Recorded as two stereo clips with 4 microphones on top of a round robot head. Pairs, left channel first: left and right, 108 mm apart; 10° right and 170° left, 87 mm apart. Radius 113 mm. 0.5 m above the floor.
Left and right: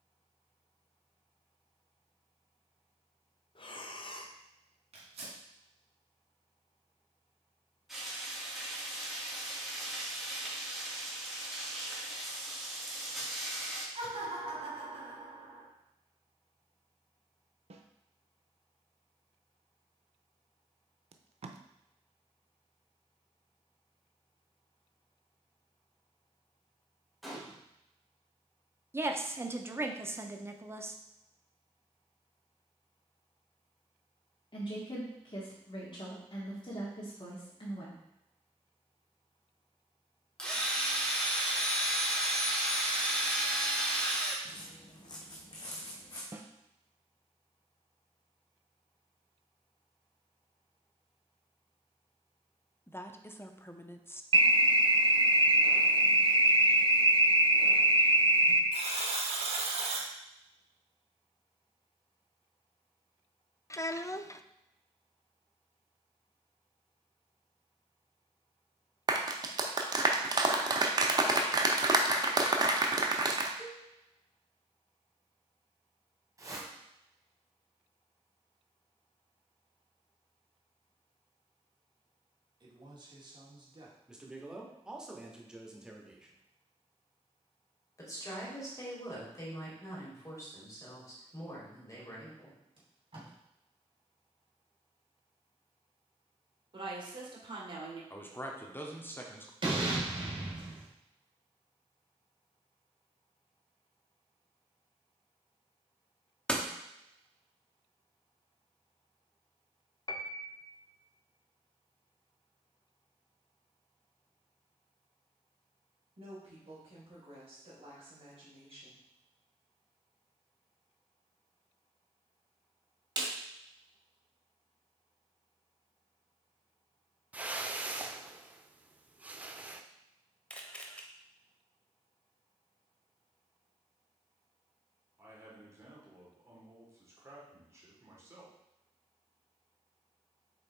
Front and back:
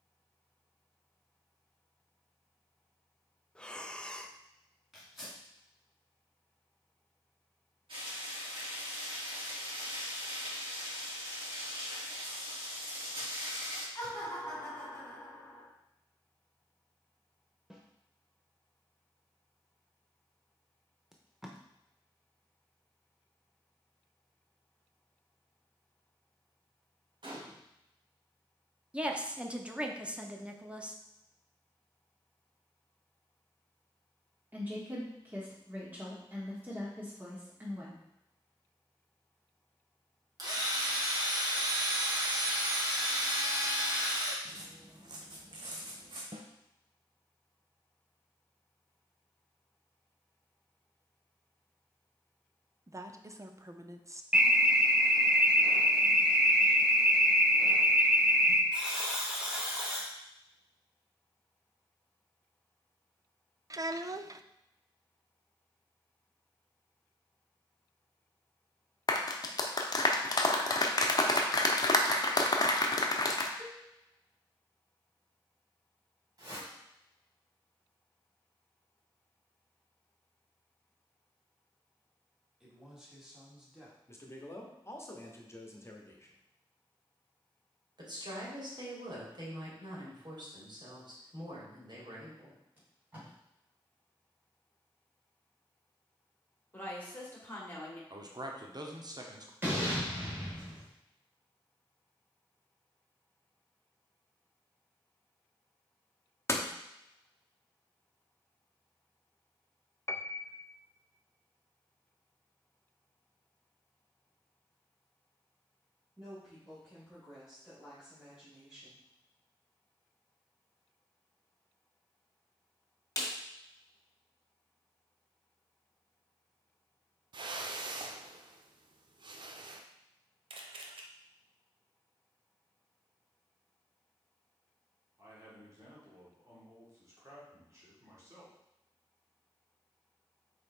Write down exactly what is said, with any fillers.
Yes, and to drink, assented Nicholas. And Jacob kissed Rachel and lifted up his voice and wept. That is our permanent st- Mommy? It was his son's death. Mister Bigelow also answered Joe's interrogation. But strive as they would, they might not enforce themselves more than they were able. Would I insist upon knowing it? I was perhaps a dozen seconds. No people can progress that lacks imagination. Example of Umholtz's craftsmanship myself.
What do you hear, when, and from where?
3.5 s breathing: 65° left, 0.7 m
4.9 s tearing paper: 105° right, 2.5 m
7.9 s frying: 175° right, 2.5 m
13.9 s laughter: 75° right, 2.5 m
17.7 s a snare drum: 105° right, 0.6 m
21.1 s tape being pulled: 105° right, 0.5 m
27.2 s a gunshot: straight behind, 2 m
28.9 s a woman speaking: 130° right, 0.8 m
34.5 s a woman speaking: 110° left, 1.4 m
40.4 s a drill: 170° left, 2 m
44.5 s footsteps: 120° left, 0.8 m; by 46.2 s 145° left, 2 m
46.3 s a snare drum: 155° right, 0.5 m
52.9 s a woman speaking: 145° left, 0.8 m
54.3 s an alarm: 115° right, 0.8 m
58.7 s a buzzer: 110° right, 0.9 m
63.7 s a child speaking: 140° left, 0.5 m
69.1 s a clap: 45° right, 0.8 m
73.6 s a cowbell: 150° right, 2.5 m
76.4 s a whoosh: 145° right, 1.7 m
82.6 s a man speaking: 110° right, 2 m
84.1 s a man speaking: 10° right, 1.2 m
88.0 s a woman speaking: 145° left, 2.5 m
92.8 s tape being pulled: 120° right, 3.5 m
96.7 s a woman speaking: 75° right, 1.9 m
98.1 s a man speaking: 155° left, 1.0 m
99.6 s an explosion: 125° right, 1.9 m
106.5 s a door slam: 15° left, 0.9 m
110.1 s a piano: 45° left, 0.5 m
116.2 s a woman speaking: 115° right, 3 m
123.2 s a snare drum: 55° right, 1.5 m
127.3 s a whoosh: 165° right, 0.6 m
130.5 s a camera shutter: 170° left, 0.8 m
135.2 s a man speaking: 145° right, 2 m